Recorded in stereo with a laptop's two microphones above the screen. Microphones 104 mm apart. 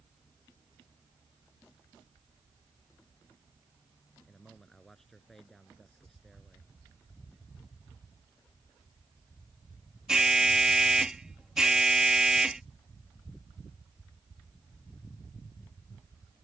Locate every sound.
4.3 s a man speaking: 5° left (ahead or behind)
10.1 s an alarm: 10° right (ahead or behind)